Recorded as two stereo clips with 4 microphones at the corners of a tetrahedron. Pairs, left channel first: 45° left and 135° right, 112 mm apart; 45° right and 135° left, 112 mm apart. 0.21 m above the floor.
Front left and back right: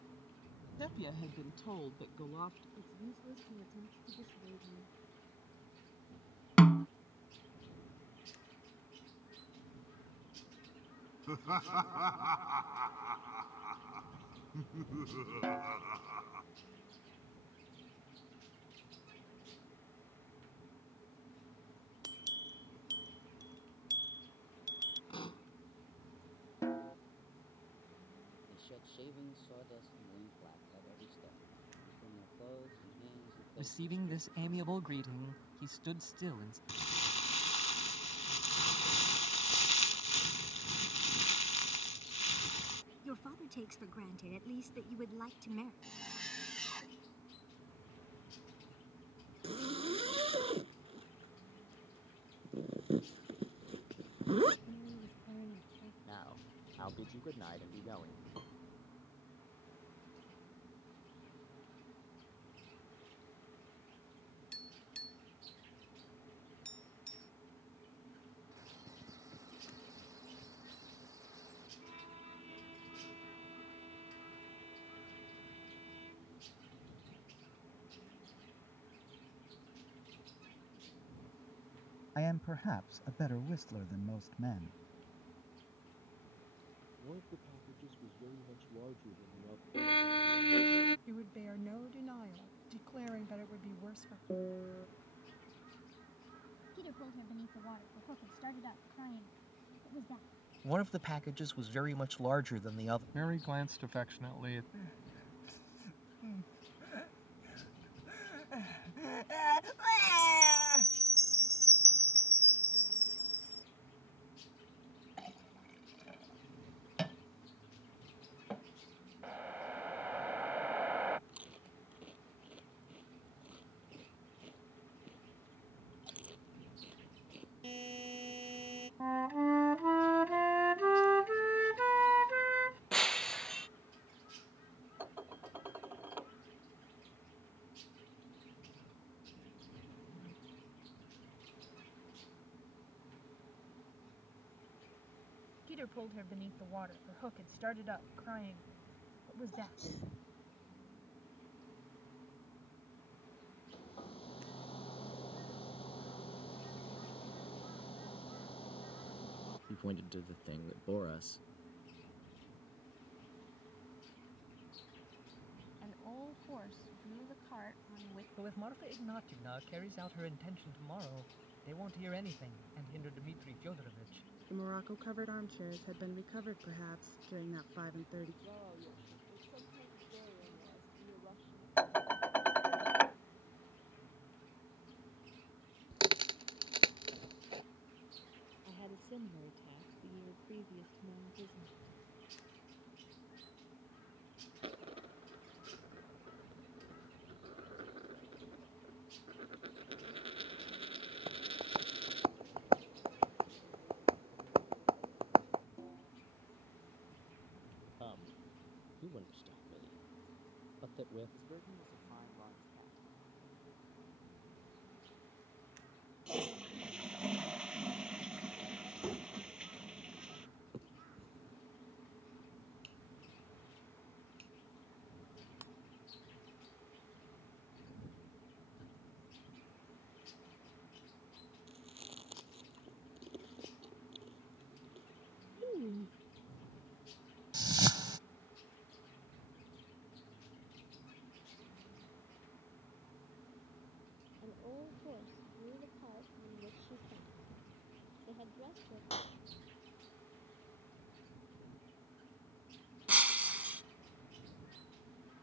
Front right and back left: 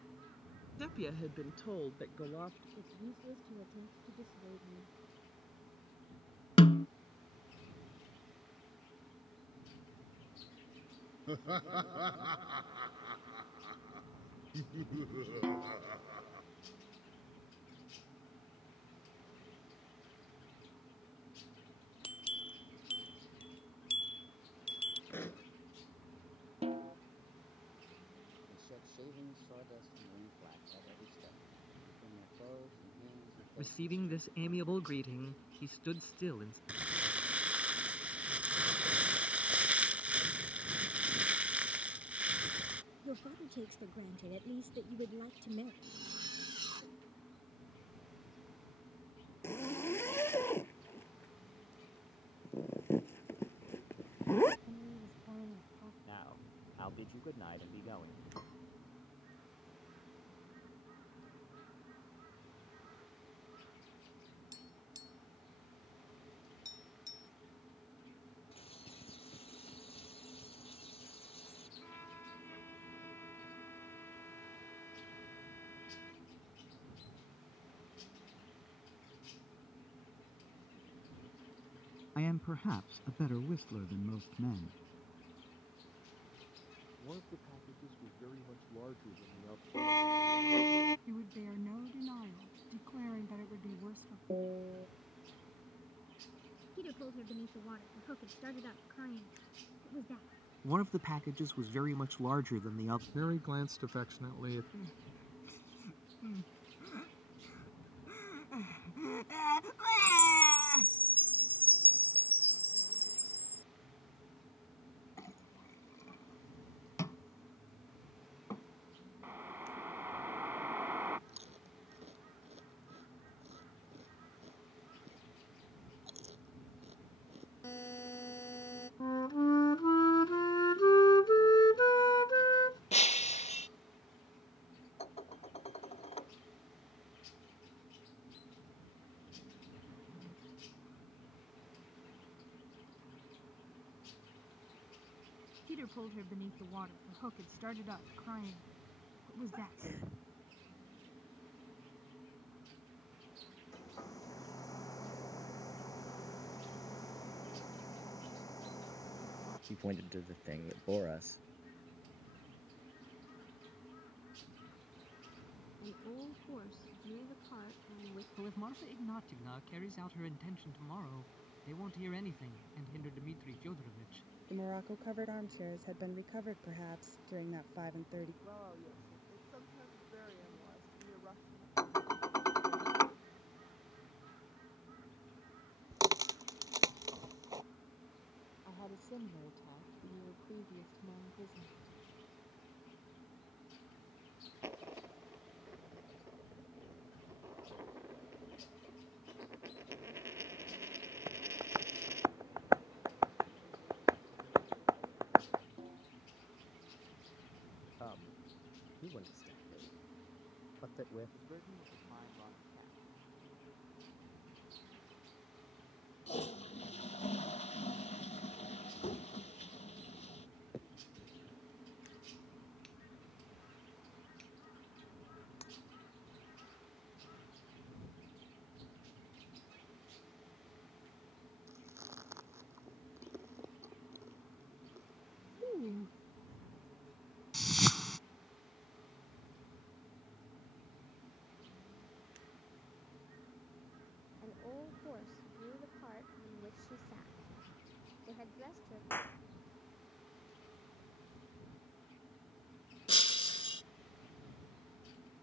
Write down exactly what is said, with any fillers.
Hepia had been told that Goloft it's useless to attempt to dissuade me. Shaving sawdust and wing flax at every step. From their clothes and hands and faces. Receiving this amiable greeting, he stood still and... Your father takes for granted, at least, that you would like to marry. Now, I'll bid you good night and be going. I am perhaps a better whistler than most men. One of the packages was very much larger than the other. He would bear no denial, declaring that it would be worse for him. Peter pulled her beneath the water. The hook had started up, crying. What was that? One of the packages was very much larger than the other. Mary glanced affectionately at her. Peter pulled her beneath the water. The hook had started up, crying. What was that? He pointed to the thing that bore us. An old horse drew the cart on which... Well, if Marfa Ignatyevna carries out her intention tomorrow, they won't hear anything and hinder Dmitri Fyodorovich. The Morocco-covered armchairs had been recovered, perhaps, during that five and thirty. Well, yes, it's sometimes very unwise to be a Russian. I had a similar attack the year previous to my imprisonment. Come, you understand me. But that with the burden of the fine bottom cap. Ooh. An old horse drew the cart on which she sat. They had dressed her.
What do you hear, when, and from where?
0.8 s a woman speaking: 45° left; by 2.7 s 25° left
2.8 s a woman speaking: 170° left
6.6 s a snare drum: 30° right
11.3 s laughter: 170° left
15.4 s a snare drum: straight behind
22.0 s a bell: 80° right
25.1 s a pop: 20° left
26.6 s a snare drum: 110° left
28.5 s a man speaking: 90° left
33.6 s a man speaking: 115° right
36.7 s crumpling: 60° left
43.0 s a woman speaking: 135° left
45.8 s a zipper: 125° left
49.4 s a zipper: 110° right
54.7 s a woman speaking: 70° left
56.1 s a man speaking: 5° right
58.4 s a piano: 105° right
64.5 s tapping: 120° left
68.5 s a bird: 75° right
71.8 s a violin: 115° right
82.2 s a man speaking: 20° left
87.0 s a man speaking: 120° right
89.7 s a violin: 15° left
91.1 s a woman speaking: 160° left
94.3 s a piano: 120° left
96.8 s a woman speaking: 30° left
100.6 s a man speaking: 130° left
103.1 s a man speaking: 155° left
104.7 s crying: straight ahead
110.0 s a chime: 150° right
115.2 s a clink: 40° right
119.2 s a whoosh: 175° left
121.3 s chewing: 150° left
127.6 s a buzzer: 110° right
129.0 s a flute: 65° right
132.9 s breaking glass: 40° right
135.0 s dishes clattering: 60° right
139.9 s a drawer: 65° left
145.7 s a woman speaking: 175° left
149.5 s a sneeze: 65° left
153.7 s a hair dryer: 15° left
159.7 s a man speaking: 70° left
165.8 s a woman speaking: 30° right
168.4 s a man speaking: 100° right
174.5 s a woman speaking: 175° right
178.4 s a woman speaking: 155° right
181.8 s dishes clattering: 15° right
185.9 s a crack: 170° right
188.7 s a woman speaking: 105° right
194.6 s a dropped coin: 160° right
201.3 s tapping: 165° right
205.8 s a snare drum: 165° left
208.0 s a man speaking: 105° right
211.3 s a man speaking: 175° right
216.3 s a toilet flushing: 55° right
220.7 s a finger snap: 130° right
225.6 s a ringtone: 65° right
231.7 s chewing: 160° right
237.5 s a whoosh: 130° right
244.4 s a woman speaking: 135° right
249.1 s a clap: 25° left
253.1 s breaking glass: 60° right